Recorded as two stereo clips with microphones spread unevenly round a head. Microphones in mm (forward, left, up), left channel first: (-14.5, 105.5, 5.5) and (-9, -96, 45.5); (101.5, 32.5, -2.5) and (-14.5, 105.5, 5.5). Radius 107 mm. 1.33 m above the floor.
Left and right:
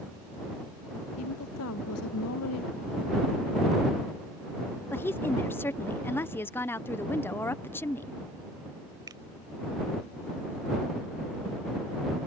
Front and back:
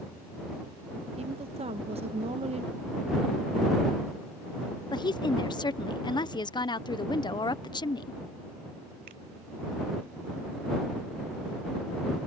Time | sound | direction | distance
1.2 | a woman speaking | 105° left | ?
4.9 | a woman speaking | 20° left | ?
9.1 | a finger snap | 160° right | ?